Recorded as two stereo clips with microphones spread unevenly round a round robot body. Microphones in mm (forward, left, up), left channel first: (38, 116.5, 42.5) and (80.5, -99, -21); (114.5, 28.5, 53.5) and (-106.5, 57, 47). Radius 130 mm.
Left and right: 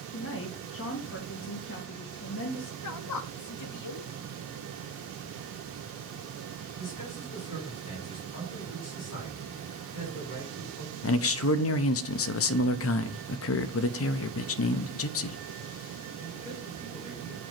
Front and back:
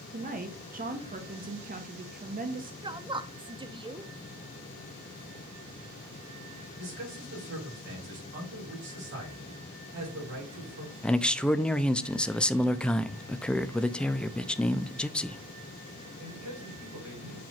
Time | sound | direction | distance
0.1 | a woman speaking | 140° left | 1.0 m
2.8 | a woman speaking | 105° left | 0.8 m
6.8 | a man speaking | 135° left | 5 m
11.0 | a man speaking | 80° left | 0.6 m
16.2 | a man speaking | 170° left | 3 m